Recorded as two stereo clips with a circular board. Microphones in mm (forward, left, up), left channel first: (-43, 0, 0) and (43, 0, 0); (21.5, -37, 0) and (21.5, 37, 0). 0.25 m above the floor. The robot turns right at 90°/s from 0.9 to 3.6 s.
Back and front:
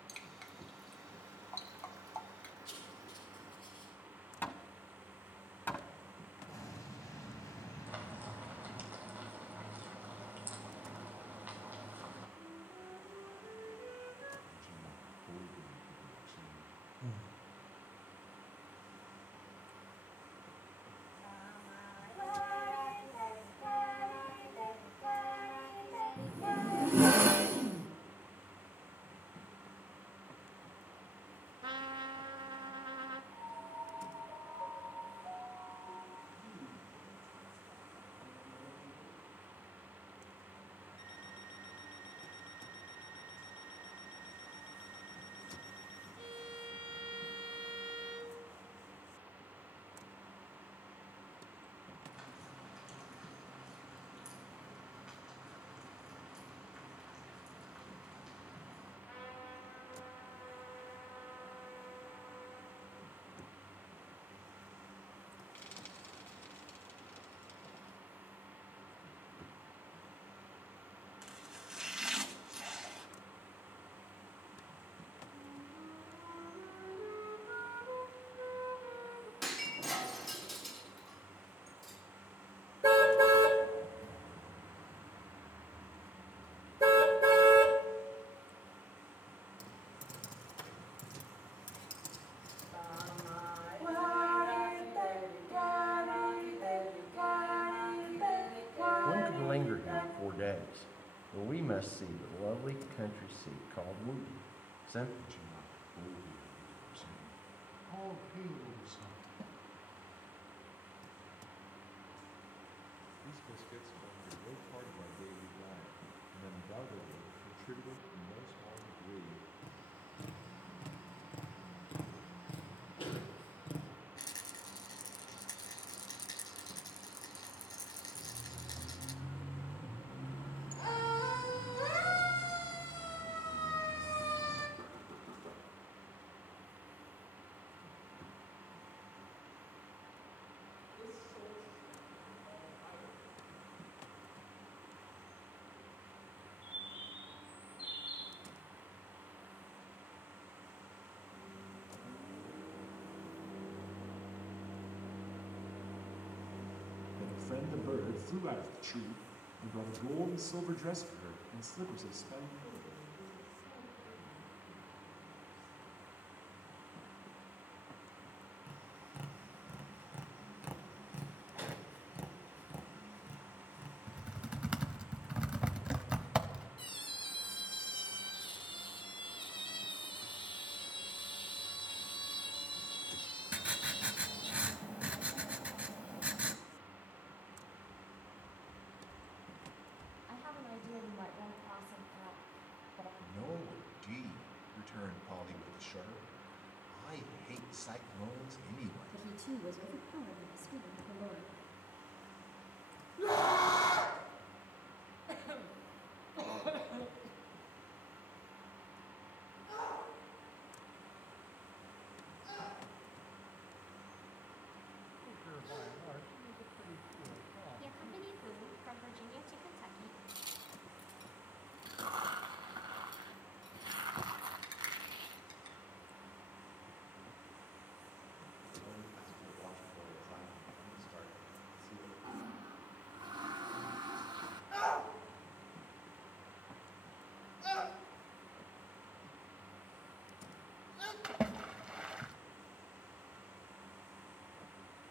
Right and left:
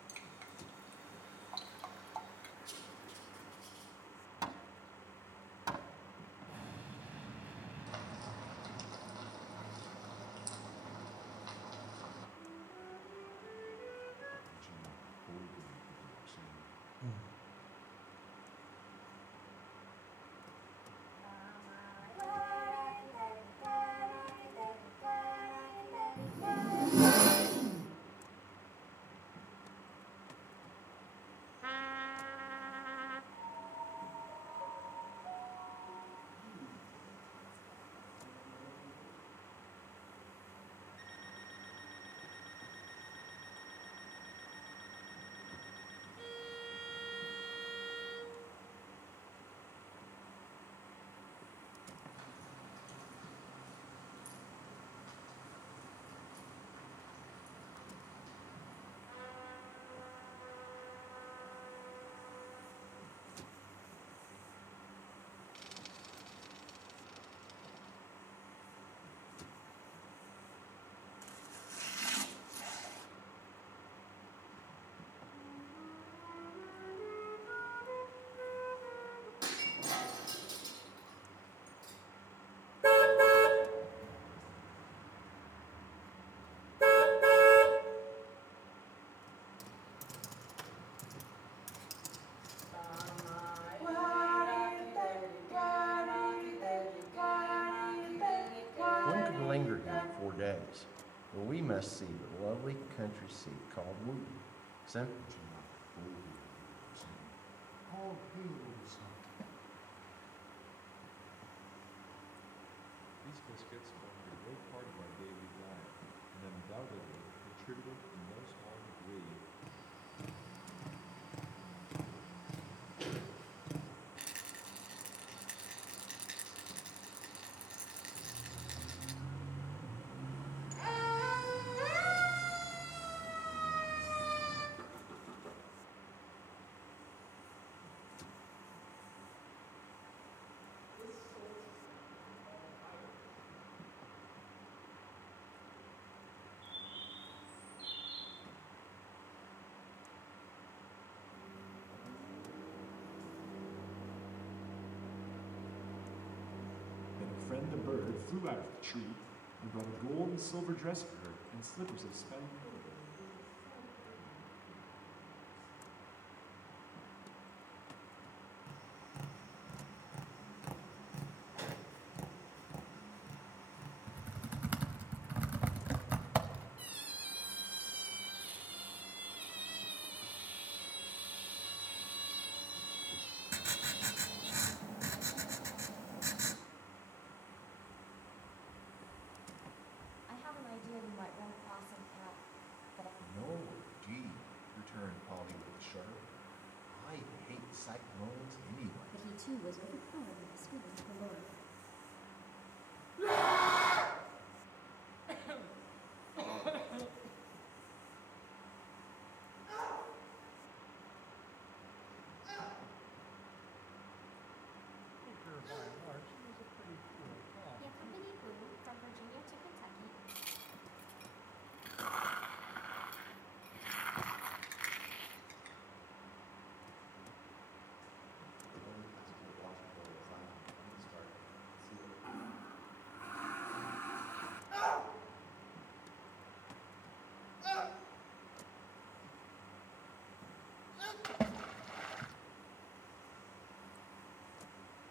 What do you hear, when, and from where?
0.1 s dripping: 95° left, 1.5 m; by 2.5 s 120° right, 1.5 m
2.6 s writing: 95° left, 8 m; by 3.9 s straight behind, 8 m
4.4 s hammering: 110° left, 0.9 m
6.5 s an explosion: 150° left, 0.9 m
7.9 s frying: 65° left, 1.8 m
12.4 s a flute: 10° right, 2.5 m
14.5 s a man speaking: straight ahead, 1.4 m
17.0 s breathing: 60° left, 1.0 m
21.2 s singing: 120° left, 0.7 m
26.2 s a zipper: 60° left, 1.3 m
31.6 s a trumpet: 25° left, 0.6 m
33.3 s a piano: 55° left, 4 m
36.3 s a man speaking: 95° left, 8 m
41.0 s an alarm clock: 170° right, 9.5 m
46.2 s a violin: straight ahead, 1.7 m
52.1 s frying: 80° left, 4.5 m
59.1 s a trumpet: 105° left, 9.5 m
65.5 s frying: 155° right, 1.6 m
71.2 s chopping: 80° right, 1.7 m
75.3 s a flute: 20° right, 2.5 m
79.4 s breaking glass: 90° left, 6 m
82.8 s a car horn: 45° left, 2.5 m
89.6 s typing on a keyboard: straight behind, 2.5 m
92.7 s singing: 35° right, 1.7 m
99.0 s a man speaking: 175° left, 0.9 m
105.2 s a man speaking: 75° left, 2.5 m
109.2 s a splash: 20° right, 2.5 m
113.2 s a man speaking: 165° right, 1.4 m
119.6 s tapping: 170° right, 2 m
124.2 s a rattle: 165° left, 0.8 m
128.2 s a siren: 160° left, 6 m; by 134.7 s 160° right, 3 m
134.8 s knocking: 10° left, 5.5 m
141.0 s a woman speaking: 135° left, 5 m
146.6 s a bird: 165° left, 8 m
151.3 s a microwave: 55° left, 4.5 m
157.2 s a man speaking: 30° left, 2 m
162.6 s a woman speaking: 150° left, 6.5 m
168.7 s tapping: 55° left, 1.2 m
174.1 s typing on a keyboard: 60° left, 0.8 m
176.8 s a squeak: 160° left, 0.7 m
183.5 s writing: 65° left, 0.8 m
187.8 s a whoosh: 160° left, 5 m
190.3 s a woman speaking: straight ahead, 1.5 m
193.2 s a man speaking: 100° left, 1.6 m
199.1 s a woman speaking: 40° right, 2 m
203.2 s a scream: 160° right, 4 m
205.3 s a cough: 30° left, 2.0 m
209.7 s a shout: straight behind, 4 m
215.2 s a man speaking: 165° right, 1.0 m
217.8 s a woman speaking: 75° left, 1.6 m
220.3 s a crack: 20° right, 0.9 m
224.4 s a rattle: 30° left, 2 m
228.7 s a man speaking: 95° left, 9 m
232.2 s a toilet flushing: 30° right, 0.8 m
234.7 s a shout: 130° right, 1.3 m
241.2 s a splash: 50° right, 0.8 m